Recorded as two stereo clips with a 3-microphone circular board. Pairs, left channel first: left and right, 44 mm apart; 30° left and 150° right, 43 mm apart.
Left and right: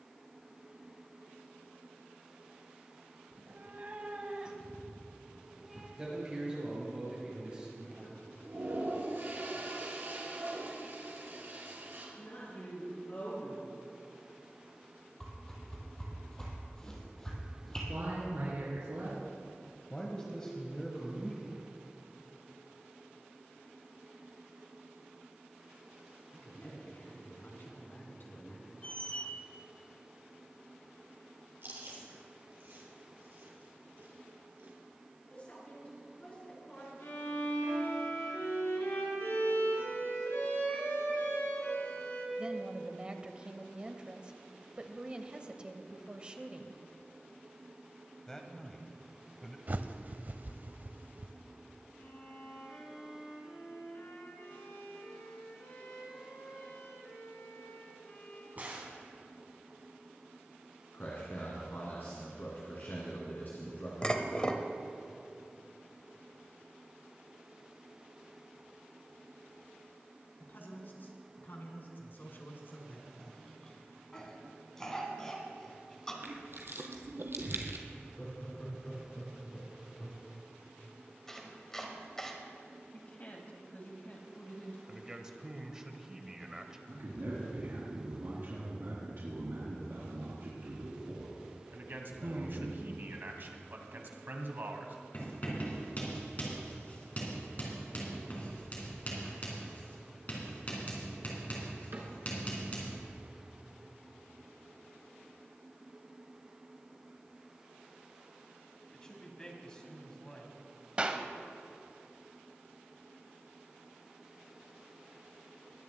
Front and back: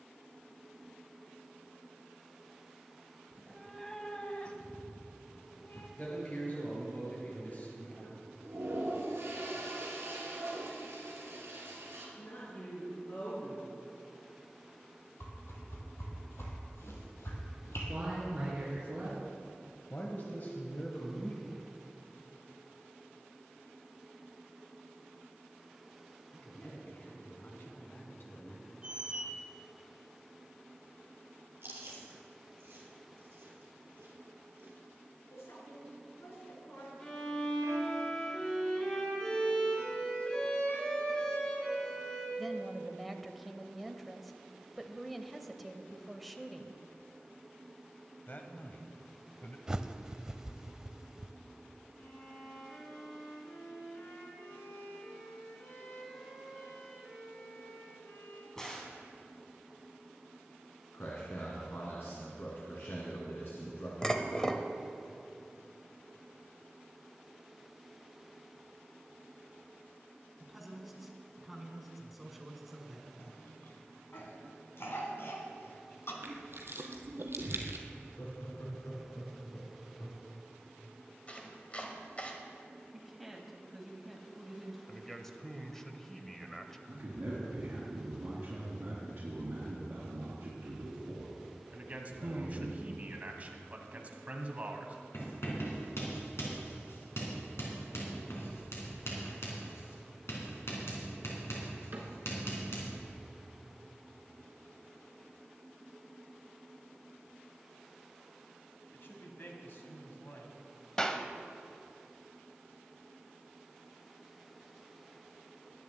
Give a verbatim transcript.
Seven peers alone floated beneath the steamer. Not you, Odin. Why have my heirs left? Why was this mirror beneath me? Then one of the Magter came in the entrance, but Brian hesitated before shooting. That night, when it... crashed down upon us an abrupt crescendo of the distant drum. The pessimists, the communists, and socialists are dead. You can't, because you can't put it into... And against whom should he be in action? I could never be happy with my child back to a man without an object to live for. And against whom should he be in action, but against friends of ours? It should be baked as soon as light.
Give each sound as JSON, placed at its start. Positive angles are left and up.
{"t": 3.3, "sound": "a cat meowing", "azimuth_deg": -70, "distance_m": 1.0}
{"t": 6.0, "sound": "a man speaking", "azimuth_deg": -25, "distance_m": 4.5}
{"t": 8.4, "sound": "a toilet flushing", "azimuth_deg": -125, "distance_m": 3.0}
{"t": 12.2, "sound": "a woman speaking", "azimuth_deg": 55, "distance_m": 3.0}
{"t": 15.2, "sound": "a whoosh", "azimuth_deg": 15, "distance_m": 3.0}
{"t": 17.9, "sound": "a man speaking", "azimuth_deg": -85, "distance_m": 4.0}
{"t": 19.9, "sound": "a man speaking", "azimuth_deg": 25, "distance_m": 1.3}
{"t": 26.3, "sound": "a man speaking", "azimuth_deg": 60, "distance_m": 2.5}
{"t": 28.8, "sound": "a squeak", "azimuth_deg": 145, "distance_m": 0.8}
{"t": 31.6, "sound": "chewing", "azimuth_deg": -120, "distance_m": 3.5}
{"t": 35.3, "sound": "a woman speaking", "azimuth_deg": 30, "distance_m": 3.5}
{"t": 37.0, "sound": "a violin", "azimuth_deg": 95, "distance_m": 4.0}
{"t": 42.4, "sound": "a woman speaking", "azimuth_deg": -60, "distance_m": 0.9}
{"t": 48.3, "sound": "a man speaking", "azimuth_deg": 15, "distance_m": 1.3}
{"t": 49.7, "sound": "a bird", "azimuth_deg": -85, "distance_m": 0.5}
{"t": 52.0, "sound": "a violin", "azimuth_deg": 60, "distance_m": 3.0}
{"t": 58.5, "sound": "a crack", "azimuth_deg": -45, "distance_m": 2.5}
{"t": 60.9, "sound": "a man speaking", "azimuth_deg": 55, "distance_m": 2.5}
{"t": 64.0, "sound": "dishes clattering", "azimuth_deg": 85, "distance_m": 0.8}
{"t": 70.4, "sound": "a man speaking", "azimuth_deg": 125, "distance_m": 2.0}
{"t": 73.2, "sound": "a cough", "azimuth_deg": 15, "distance_m": 2.5}
{"t": 76.2, "sound": "crushing", "azimuth_deg": -120, "distance_m": 1.4}
{"t": 77.9, "sound": "laughter", "azimuth_deg": 35, "distance_m": 3.5}
{"t": 81.3, "sound": "chopping", "azimuth_deg": 20, "distance_m": 1.6}
{"t": 82.9, "sound": "a woman speaking", "azimuth_deg": 120, "distance_m": 1.9}
{"t": 84.9, "sound": "a man speaking", "azimuth_deg": -40, "distance_m": 1.0}
{"t": 86.9, "sound": "a man speaking", "azimuth_deg": -105, "distance_m": 4.0}
{"t": 91.7, "sound": "a man speaking", "azimuth_deg": -105, "distance_m": 1.6}
{"t": 95.1, "sound": "writing", "azimuth_deg": 40, "distance_m": 3.5}
{"t": 101.9, "sound": "a cupboard door", "azimuth_deg": -110, "distance_m": 2.5}
{"t": 108.9, "sound": "a man speaking", "azimuth_deg": 25, "distance_m": 2.5}
{"t": 111.0, "sound": "a clap", "azimuth_deg": -40, "distance_m": 0.9}